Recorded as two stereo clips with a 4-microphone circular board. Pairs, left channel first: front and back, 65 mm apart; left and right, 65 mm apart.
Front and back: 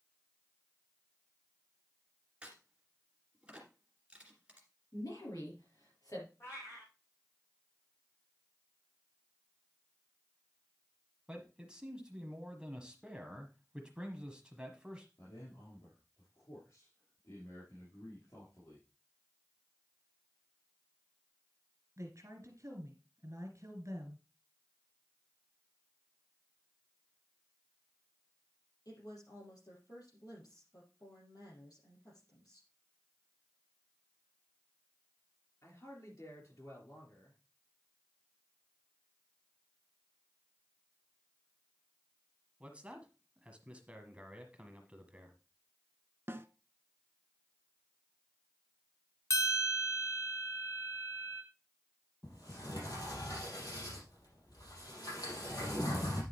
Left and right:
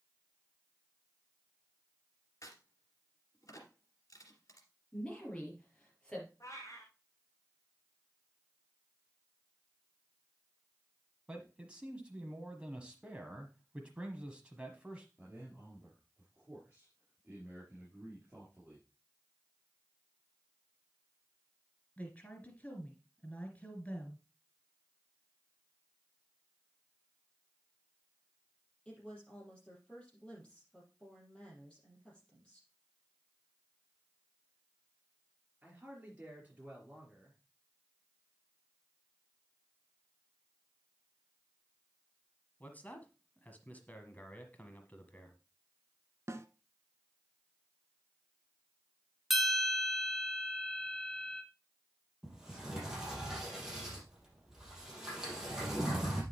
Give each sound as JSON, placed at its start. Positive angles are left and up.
{"t": 2.4, "sound": "a crack", "azimuth_deg": 110, "distance_m": 2.0}
{"t": 4.9, "sound": "a woman speaking", "azimuth_deg": 15, "distance_m": 4.5}
{"t": 6.4, "sound": "a cat meowing", "azimuth_deg": 50, "distance_m": 3.5}
{"t": 11.3, "sound": "a man speaking", "azimuth_deg": -130, "distance_m": 1.1}
{"t": 15.2, "sound": "a man speaking", "azimuth_deg": -25, "distance_m": 4.0}
{"t": 22.0, "sound": "a woman speaking", "azimuth_deg": 155, "distance_m": 1.9}
{"t": 28.9, "sound": "a woman speaking", "azimuth_deg": 15, "distance_m": 5.0}
{"t": 35.6, "sound": "a man speaking", "azimuth_deg": -25, "distance_m": 4.0}
{"t": 42.6, "sound": "a man speaking", "azimuth_deg": 130, "distance_m": 1.3}
{"t": 46.3, "sound": "a snare drum", "azimuth_deg": -130, "distance_m": 0.6}
{"t": 49.3, "sound": "a bell", "azimuth_deg": -5, "distance_m": 1.3}
{"t": 52.2, "sound": "a sliding door", "azimuth_deg": -10, "distance_m": 4.0}